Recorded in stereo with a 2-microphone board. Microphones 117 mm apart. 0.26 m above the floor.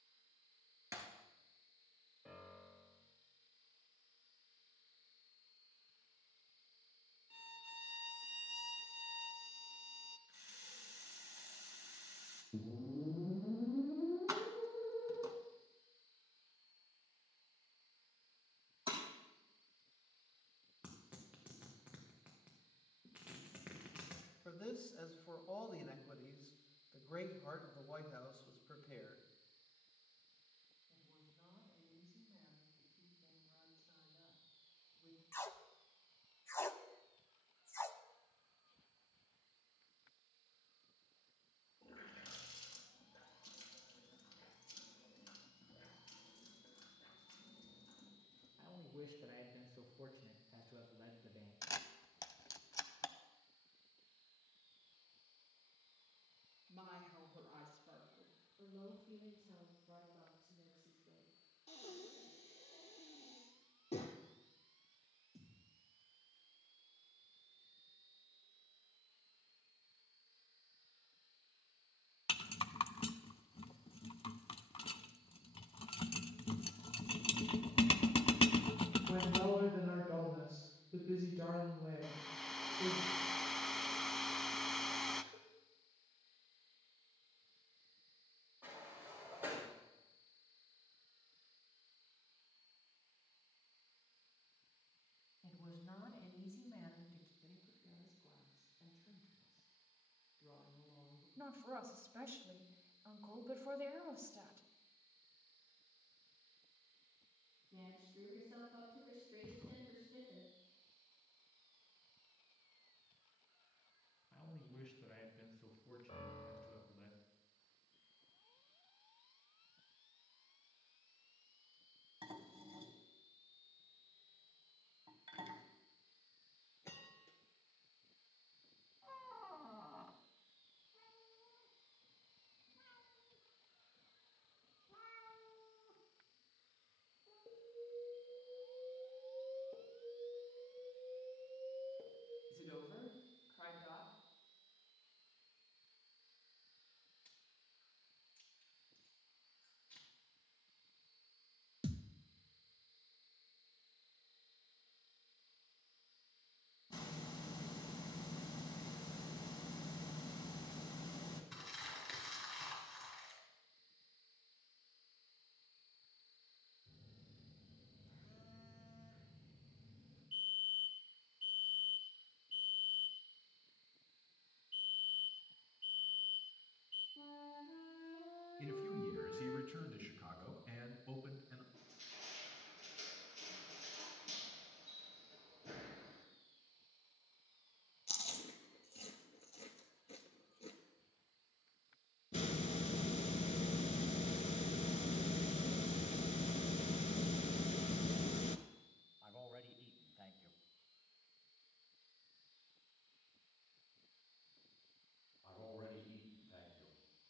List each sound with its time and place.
0.9 s breaking glass: 25° right (ahead or behind), 3 m
2.2 s a piano: 5° right (ahead or behind), 3 m
7.3 s a violin: 65° left (ahead or behind), 0.7 m
10.3 s a running tap: 25° right (ahead or behind), 2.5 m
12.5 s a whoosh: 10° left (ahead or behind), 2.5 m
14.3 s keys jangling: 30° right (ahead or behind), 1.5 m
18.9 s breaking glass: 50° right (ahead or behind), 3.5 m
20.8 s tearing paper: 15° right (ahead or behind), 4 m
24.4 s a man speaking: 10° left (ahead or behind), 1.4 m
30.9 s a woman speaking: 30° right (ahead or behind), 7.5 m
35.3 s tape being pulled: 20° left (ahead or behind), 0.6 m
41.8 s a running tap: 45° left (ahead or behind), 3 m
48.6 s a man speaking: 40° right (ahead or behind), 4 m
51.6 s a camera shutter: 30° left (ahead or behind), 0.6 m
56.7 s a woman speaking: 65° right (ahead or behind), 3.5 m
58.6 s a woman speaking: 55° right (ahead or behind), 4.5 m
61.7 s breathing: 65° left (ahead or behind), 2 m
65.3 s a thud: 75° right (ahead or behind), 3.5 m
72.3 s a rattle: 55° left (ahead or behind), 0.5 m
79.1 s a woman speaking: 25° right (ahead or behind), 5 m
82.0 s a hair dryer: 5° left (ahead or behind), 0.7 m
85.3 s a cowbell: 45° right (ahead or behind), 2 m
88.6 s a sliding door: 15° right (ahead or behind), 7.5 m
95.4 s a woman speaking: 30° left (ahead or behind), 1.9 m
97.4 s a woman speaking: centre (ahead or behind), 5 m
101.4 s a woman speaking: 20° right (ahead or behind), 1.5 m
107.7 s a woman speaking: 45° right (ahead or behind), 5 m
109.4 s a thud: 15° right (ahead or behind), 0.8 m
114.3 s a man speaking: 5° left (ahead or behind), 5 m
116.1 s a piano: 50° left (ahead or behind), 7 m
122.2 s dishes clattering: 50° right (ahead or behind), 1.1 m
126.8 s a bell: 25° left (ahead or behind), 2 m
129.0 s a squeak: 5° right (ahead or behind), 0.6 m
130.9 s a cat meowing: 25° left (ahead or behind), 5.5 m
137.5 s an alarm: 5° right (ahead or behind), 3 m
142.5 s a woman speaking: 45° left (ahead or behind), 4.5 m
147.2 s chewing: 15° left (ahead or behind), 3.5 m
151.8 s a thud: 50° right (ahead or behind), 0.7 m
156.9 s a hiss: 40° left (ahead or behind), 1.6 m
161.5 s crumpling: centre (ahead or behind), 4.5 m
166.9 s a phone buzzing: 55° left (ahead or behind), 3 m
170.3 s a fire alarm: 55° left (ahead or behind), 4 m
177.2 s a flute: 50° left (ahead or behind), 4 m
178.6 s a man speaking: 15° right (ahead or behind), 3 m
181.7 s crushing: 80° right, 2.5 m
188.1 s chewing: 65° left (ahead or behind), 1.3 m
192.3 s a hiss: 85° left, 0.7 m
199.2 s a man speaking: 5° right (ahead or behind), 1.0 m
205.4 s a man speaking: 45° left (ahead or behind), 4.5 m